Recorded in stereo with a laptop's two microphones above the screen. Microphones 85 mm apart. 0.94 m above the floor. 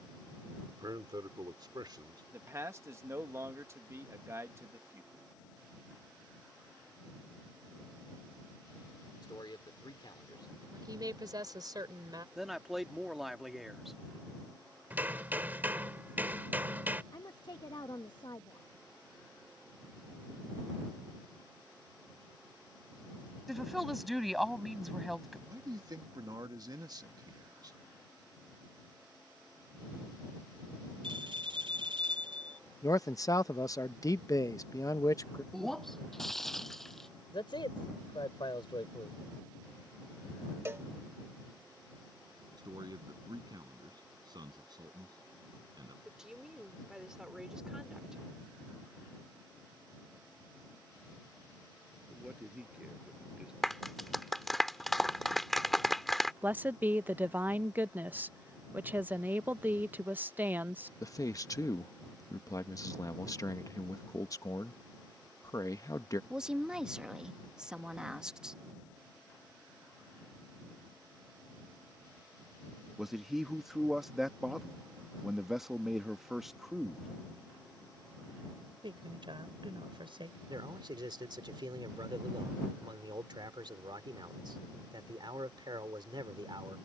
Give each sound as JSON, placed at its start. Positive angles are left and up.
{"t": 0.7, "sound": "a man speaking", "side_deg": -60}
{"t": 2.3, "sound": "a man speaking", "side_deg": -30}
{"t": 9.2, "sound": "a man speaking", "side_deg": 60}
{"t": 10.7, "sound": "a woman speaking", "side_deg": -55}
{"t": 12.3, "sound": "a man speaking", "side_deg": -5}
{"t": 14.9, "sound": "hammering", "side_deg": -20}
{"t": 17.1, "sound": "a woman speaking", "side_deg": 60}
{"t": 23.5, "sound": "a woman speaking", "side_deg": 0}
{"t": 25.5, "sound": "a man speaking", "side_deg": -50}
{"t": 31.0, "sound": "a bell", "side_deg": -80}
{"t": 32.8, "sound": "a man speaking", "side_deg": 45}
{"t": 35.5, "sound": "breaking glass", "side_deg": 5}
{"t": 37.3, "sound": "a man speaking", "side_deg": 70}
{"t": 40.6, "sound": "a cowbell", "side_deg": -30}
{"t": 42.6, "sound": "a man speaking", "side_deg": -55}
{"t": 46.0, "sound": "a woman speaking", "side_deg": -5}
{"t": 52.1, "sound": "a man speaking", "side_deg": -10}
{"t": 53.6, "sound": "a clap", "side_deg": 0}
{"t": 56.4, "sound": "a woman speaking", "side_deg": -25}
{"t": 61.0, "sound": "a man speaking", "side_deg": 40}
{"t": 66.3, "sound": "a woman speaking", "side_deg": -10}
{"t": 73.0, "sound": "a man speaking", "side_deg": -5}
{"t": 78.8, "sound": "a man speaking", "side_deg": -80}
{"t": 80.5, "sound": "a man speaking", "side_deg": -60}